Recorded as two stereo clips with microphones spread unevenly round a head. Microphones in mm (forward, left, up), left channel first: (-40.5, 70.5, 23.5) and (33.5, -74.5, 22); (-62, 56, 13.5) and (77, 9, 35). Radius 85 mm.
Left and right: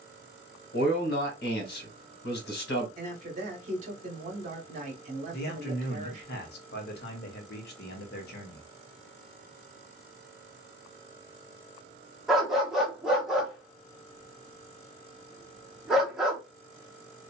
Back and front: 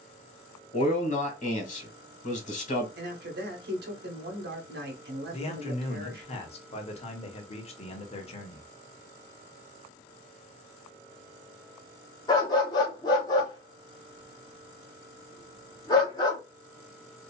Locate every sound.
0.7 s a man speaking: 135° left, 1.6 m
3.0 s a man speaking: 20° right, 1.0 m
5.3 s a man speaking: 125° left, 1.1 m
12.3 s a dog barking: 150° right, 0.7 m